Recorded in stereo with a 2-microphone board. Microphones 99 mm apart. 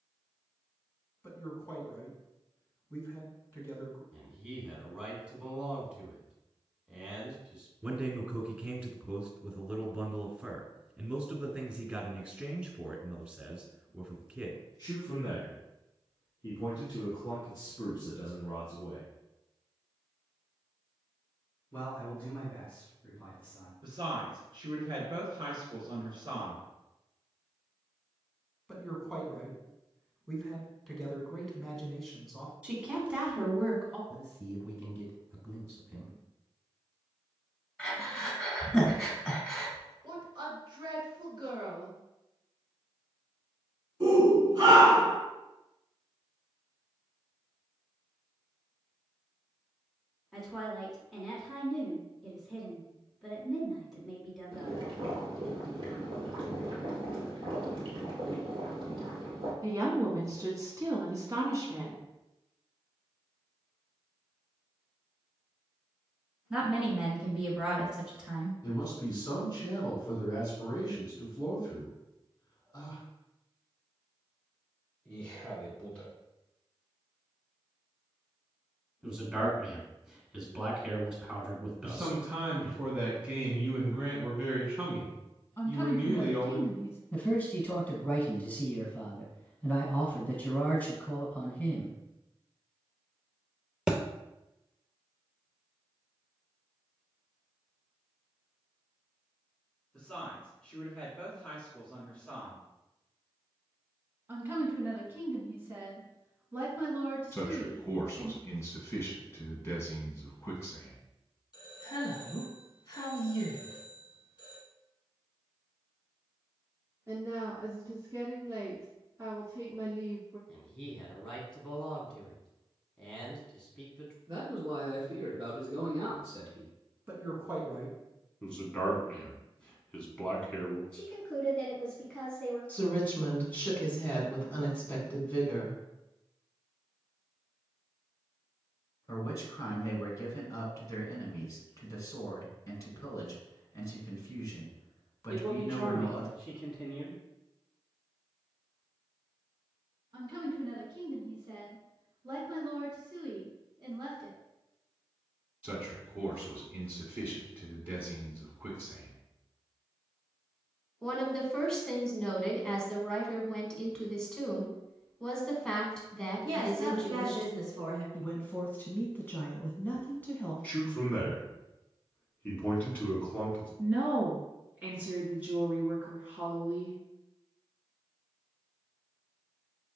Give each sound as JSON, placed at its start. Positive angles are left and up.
{"t": 1.2, "sound": "a man speaking", "side_deg": 20, "distance_m": 1.5}
{"t": 4.1, "sound": "a man speaking", "side_deg": -10, "distance_m": 1.4}
{"t": 7.8, "sound": "a man speaking", "side_deg": -15, "distance_m": 1.9}
{"t": 14.8, "sound": "a man speaking", "side_deg": 40, "distance_m": 1.8}
{"t": 21.7, "sound": "a man speaking", "side_deg": 15, "distance_m": 1.7}
{"t": 23.8, "sound": "a woman speaking", "side_deg": -50, "distance_m": 1.7}
{"t": 28.7, "sound": "a man speaking", "side_deg": 0, "distance_m": 1.1}
{"t": 32.6, "sound": "a woman speaking", "side_deg": -10, "distance_m": 1.2}
{"t": 34.1, "sound": "a man speaking", "side_deg": -30, "distance_m": 1.8}
{"t": 37.8, "sound": "breathing", "side_deg": 5, "distance_m": 1.3}
{"t": 40.0, "sound": "a woman speaking", "side_deg": -50, "distance_m": 1.6}
{"t": 44.0, "sound": "a shout", "side_deg": -40, "distance_m": 2.0}
{"t": 50.3, "sound": "a woman speaking", "side_deg": 0, "distance_m": 1.7}
{"t": 54.5, "sound": "boiling", "side_deg": -55, "distance_m": 1.8}
{"t": 59.6, "sound": "a woman speaking", "side_deg": -35, "distance_m": 1.2}
{"t": 66.5, "sound": "a woman speaking", "side_deg": -10, "distance_m": 1.9}
{"t": 68.6, "sound": "a man speaking", "side_deg": 30, "distance_m": 1.8}
{"t": 75.0, "sound": "a man speaking", "side_deg": 10, "distance_m": 1.2}
{"t": 79.0, "sound": "a man speaking", "side_deg": -5, "distance_m": 1.4}
{"t": 81.8, "sound": "a man speaking", "side_deg": -15, "distance_m": 1.2}
{"t": 85.6, "sound": "a woman speaking", "side_deg": 25, "distance_m": 1.2}
{"t": 87.1, "sound": "a man speaking", "side_deg": 15, "distance_m": 1.2}
{"t": 93.9, "sound": "a thud", "side_deg": -5, "distance_m": 0.6}
{"t": 99.9, "sound": "a woman speaking", "side_deg": 10, "distance_m": 1.9}
{"t": 104.3, "sound": "a woman speaking", "side_deg": -20, "distance_m": 1.2}
{"t": 107.3, "sound": "a man speaking", "side_deg": 25, "distance_m": 1.4}
{"t": 111.5, "sound": "a man speaking", "side_deg": 45, "distance_m": 1.7}
{"t": 117.1, "sound": "a woman speaking", "side_deg": -25, "distance_m": 1.9}
{"t": 120.5, "sound": "a man speaking", "side_deg": 10, "distance_m": 1.1}
{"t": 124.3, "sound": "a man speaking", "side_deg": -40, "distance_m": 2.0}
{"t": 127.1, "sound": "a man speaking", "side_deg": -20, "distance_m": 1.6}
{"t": 128.4, "sound": "a man speaking", "side_deg": 10, "distance_m": 1.0}
{"t": 130.9, "sound": "a woman speaking", "side_deg": 10, "distance_m": 1.2}
{"t": 132.7, "sound": "a woman speaking", "side_deg": 20, "distance_m": 1.3}
{"t": 139.1, "sound": "a man speaking", "side_deg": 35, "distance_m": 1.4}
{"t": 145.3, "sound": "a man speaking", "side_deg": -10, "distance_m": 1.5}
{"t": 150.1, "sound": "a woman speaking", "side_deg": -50, "distance_m": 1.8}
{"t": 155.6, "sound": "a man speaking", "side_deg": -20, "distance_m": 1.1}
{"t": 161.0, "sound": "a woman speaking", "side_deg": 5, "distance_m": 1.0}
{"t": 166.4, "sound": "a woman speaking", "side_deg": -40, "distance_m": 1.6}
{"t": 168.1, "sound": "a woman speaking", "side_deg": 20, "distance_m": 1.1}
{"t": 170.6, "sound": "a man speaking", "side_deg": 15, "distance_m": 1.5}
{"t": 173.8, "sound": "a woman speaking", "side_deg": -15, "distance_m": 1.9}